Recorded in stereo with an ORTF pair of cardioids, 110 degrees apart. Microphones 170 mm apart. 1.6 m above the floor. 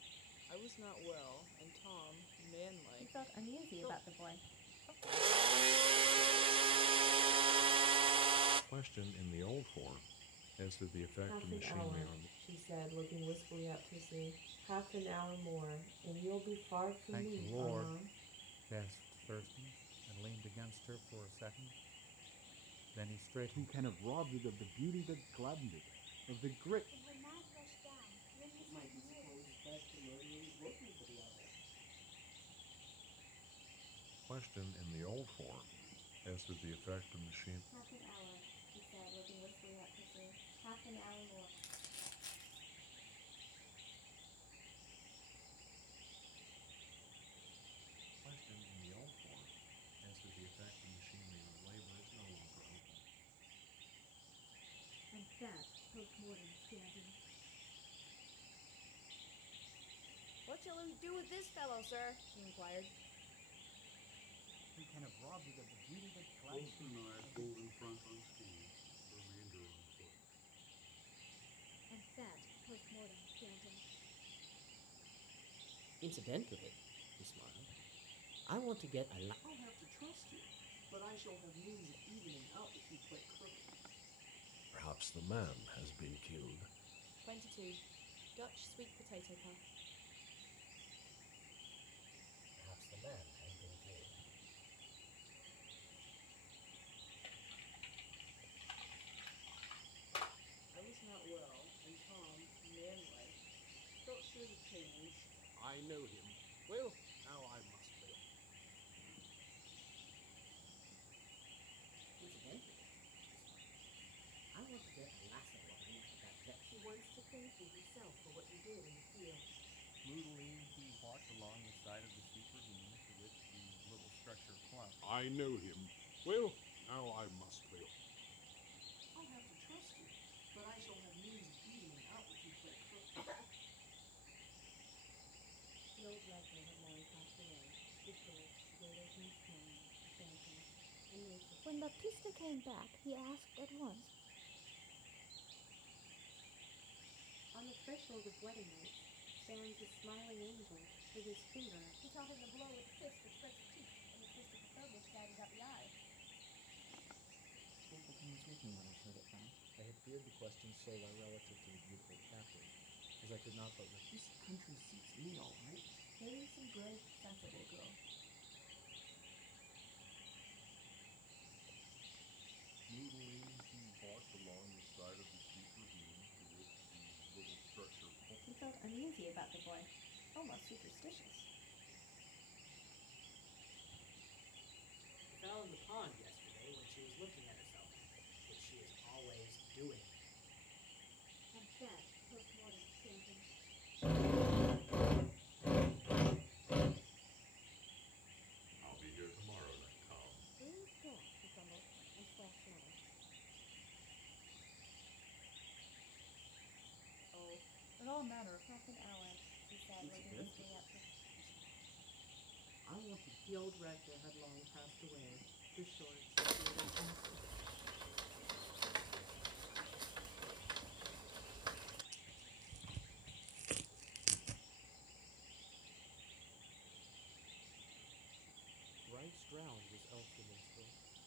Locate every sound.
0.5 s a woman speaking: 35° left, 0.7 m
3.0 s a woman speaking: 10° left, 1.9 m
5.0 s a blender: 30° right, 0.7 m
8.7 s a man speaking: 50° left, 0.8 m
11.3 s a woman speaking: 40° right, 4 m
17.1 s a man speaking: 15° right, 0.8 m
23.6 s a man speaking: 55° right, 0.6 m
26.9 s a woman speaking: 5° right, 7 m
28.6 s a woman speaking: 15° right, 3 m
34.3 s a man speaking: 15° right, 0.9 m
37.7 s a woman speaking: 30° left, 3.5 m
41.6 s crumpling: 25° left, 3.5 m
48.2 s a man speaking: 65° right, 1.8 m
55.1 s a woman speaking: 10° left, 3 m
60.5 s a woman speaking: 45° left, 1.2 m
64.8 s a man speaking: 20° right, 1.3 m
66.5 s a man speaking: straight ahead, 4.5 m
71.9 s a woman speaking: 50° left, 1.6 m
76.0 s a man speaking: 40° right, 1.0 m
79.4 s a woman speaking: 45° right, 3 m
84.7 s a man speaking: 55° left, 1.0 m
87.2 s a woman speaking: 35° right, 1.2 m
92.6 s a man speaking: 15° right, 7.5 m
97.2 s typing on a keyboard: 35° left, 3 m
100.7 s a woman speaking: 20° left, 6.5 m
105.6 s a man speaking: 25° right, 1.1 m
112.2 s a man speaking: 70° right, 1.7 m
116.6 s a woman speaking: 10° right, 5 m
120.0 s a man speaking: 10° left, 1.2 m
125.0 s a man speaking: 40° left, 0.8 m
129.2 s a woman speaking: 60° right, 4 m
133.2 s a cough: 15° left, 3 m
136.0 s a woman speaking: 5° left, 5.5 m
141.7 s a woman speaking: 25° right, 0.9 m
147.5 s a woman speaking: straight ahead, 4.5 m
152.0 s a woman speaking: 35° left, 2 m
157.8 s a man speaking: 30° right, 1.7 m
159.8 s a man speaking: 35° right, 1.2 m
164.1 s a woman speaking: 25° right, 1.9 m
166.2 s a woman speaking: 35° right, 1.5 m
172.9 s a man speaking: 25° right, 1.8 m
178.5 s a woman speaking: 45° left, 2.5 m
185.3 s a man speaking: 65° left, 3.5 m
191.5 s a woman speaking: 10° right, 4.5 m
194.0 s a drill: 10° left, 1.9 m
198.8 s a man speaking: 70° right, 3.5 m
200.6 s a woman speaking: 30° left, 1.1 m
207.3 s a woman speaking: 45° left, 2.5 m
208.7 s a woman speaking: 35° left, 2 m
210.0 s a man speaking: 25° right, 3 m
213.5 s a woman speaking: straight ahead, 4.5 m
216.4 s a crack: 25° right, 0.9 m
222.1 s tearing paper: 45° right, 1.0 m
229.1 s a man speaking: 35° right, 1.0 m